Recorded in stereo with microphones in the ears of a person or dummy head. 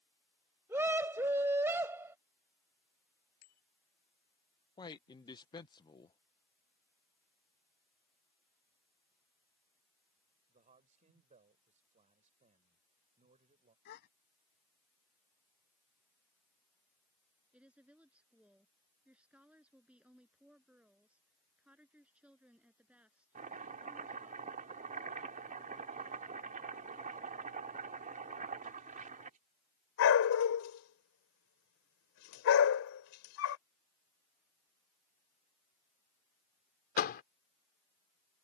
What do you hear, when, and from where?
0.7 s a scream: 10° right (ahead or behind)
3.4 s a bicycle bell: 80° left
4.8 s a man speaking: 20° left (ahead or behind)
10.5 s a man speaking: 30° right (ahead or behind)
13.8 s a gasp: 50° left (ahead or behind)
17.5 s a woman speaking: 5° right (ahead or behind)
23.4 s chopping: 35° right (ahead or behind)
30.0 s a dog barking: 65° left (ahead or behind)
37.0 s a door slam: 50° left (ahead or behind)